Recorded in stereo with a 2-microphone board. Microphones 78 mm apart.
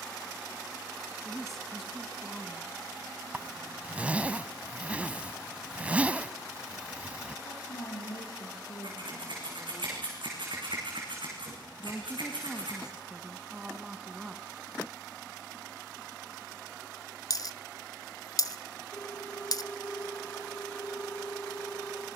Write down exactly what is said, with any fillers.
This is worthwhile. Don't you get tired, because I'll lock you up.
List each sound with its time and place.
1.2 s a woman speaking: 5° left (ahead or behind), 1.7 m
3.3 s a zipper: 20° right (ahead or behind), 0.7 m
7.5 s a woman speaking: 75° left (ahead or behind), 7.5 m
8.8 s scissors: 85° right, 7.5 m
11.8 s a woman speaking: 10° right (ahead or behind), 1.2 m
17.3 s a dropped coin: 50° left (ahead or behind), 0.6 m
18.9 s a ringtone: 50° left (ahead or behind), 7 m